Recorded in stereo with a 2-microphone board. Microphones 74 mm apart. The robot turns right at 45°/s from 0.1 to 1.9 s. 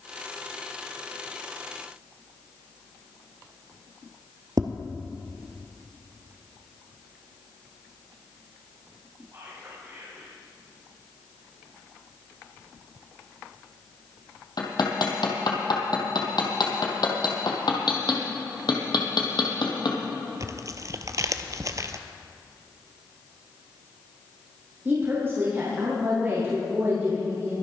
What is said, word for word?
He purposely kept out of my way to avoid giving me the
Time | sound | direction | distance
4.6 | tapping | 60° right (ahead or behind) | 1.6 m
9.3 | whispering | 45° right (ahead or behind) | 4 m
14.6 | hammering | 70° left (ahead or behind) | 2.5 m
20.4 | tearing paper | 50° right (ahead or behind) | 0.8 m
24.9 | a woman speaking | 30° right (ahead or behind) | 4.5 m